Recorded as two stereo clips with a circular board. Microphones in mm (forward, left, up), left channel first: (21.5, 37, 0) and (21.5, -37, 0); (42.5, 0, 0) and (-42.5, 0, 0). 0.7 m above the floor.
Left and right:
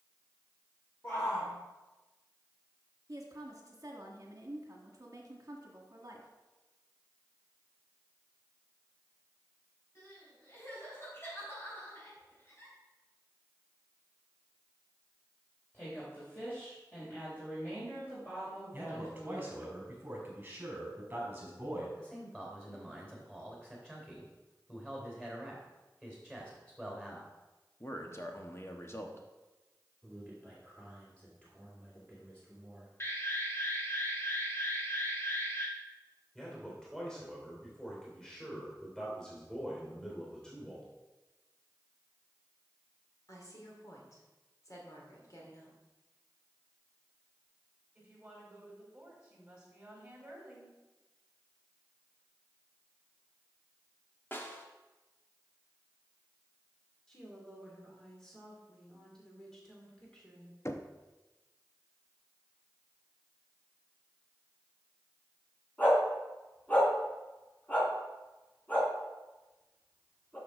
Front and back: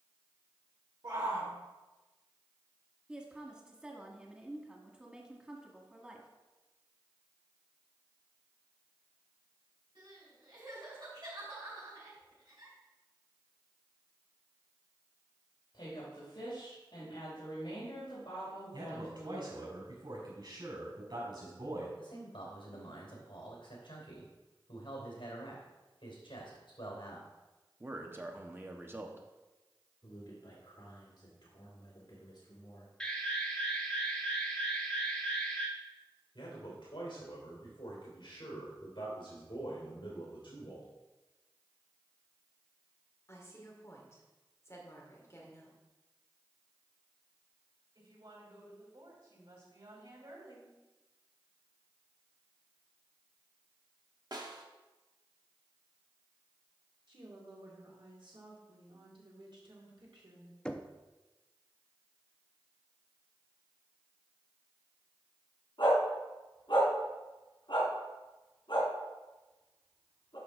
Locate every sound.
1.0 s a shout: 155° left, 2.5 m
3.1 s a woman speaking: 105° right, 1.5 m
9.9 s crying: 145° left, 4.5 m
15.7 s a woman speaking: 25° left, 3.5 m
18.7 s a man speaking: 155° right, 5 m
22.0 s a man speaking: 10° left, 3 m
27.8 s a man speaking: 125° left, 1.1 m
30.0 s a man speaking: 15° left, 2.5 m
33.0 s an alarm: 75° left, 1.7 m
36.4 s a man speaking: 10° left, 3 m
43.3 s a woman speaking: 55° left, 2.5 m
48.0 s a woman speaking: 165° right, 4.5 m
54.3 s a snare drum: 145° left, 1.0 m
57.1 s a woman speaking: 170° left, 2.5 m
60.6 s knocking: 75° left, 0.6 m
65.8 s a dog barking: 25° left, 3.5 m